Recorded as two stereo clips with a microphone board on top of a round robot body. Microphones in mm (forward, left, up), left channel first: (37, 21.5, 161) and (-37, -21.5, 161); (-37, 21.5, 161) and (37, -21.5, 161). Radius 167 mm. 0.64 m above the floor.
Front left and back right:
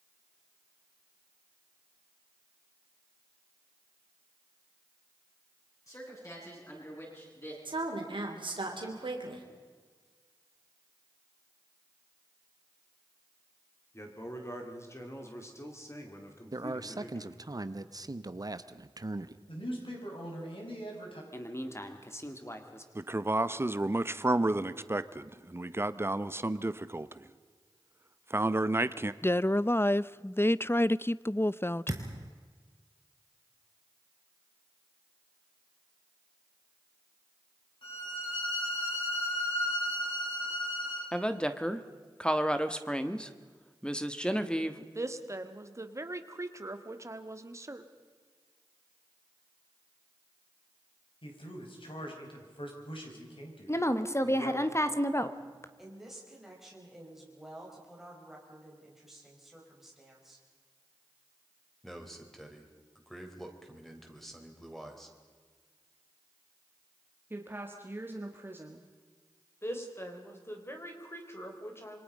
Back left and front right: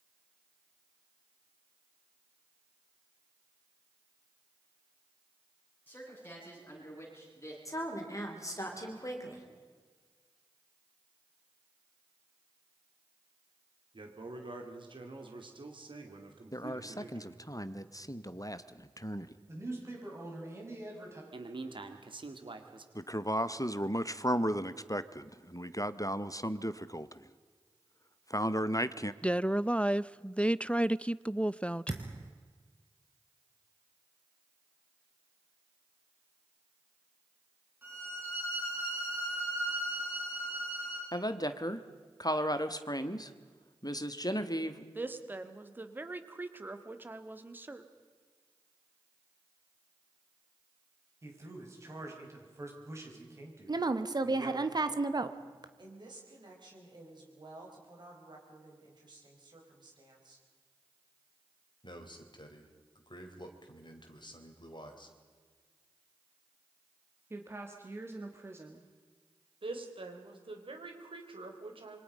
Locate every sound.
5.9 s a man speaking: 80° left, 10 m; by 7.5 s 90° left, 11.5 m
7.7 s a woman speaking: 160° right, 3.5 m
13.9 s a man speaking: 25° right, 2.5 m
16.5 s a man speaking: 175° right, 1.0 m
19.5 s a man speaking: 25° left, 5.5 m
21.3 s a man speaking: 25° right, 2.0 m
22.9 s a man speaking: 165° left, 1.0 m
29.2 s a woman speaking: 80° left, 0.5 m
31.9 s a thud: 95° right, 1.4 m
37.8 s a violin: 35° left, 8.5 m
41.1 s a woman speaking: 110° left, 1.3 m
45.0 s a woman speaking: 95° right, 1.7 m
51.2 s a man speaking: 25° left, 5 m
53.7 s a woman speaking: 15° right, 1.6 m
55.8 s a woman speaking: 65° right, 4.5 m
61.8 s a man speaking: 120° left, 3 m
67.3 s a woman speaking: 90° right, 1.8 m
69.6 s a woman speaking: 30° right, 3.5 m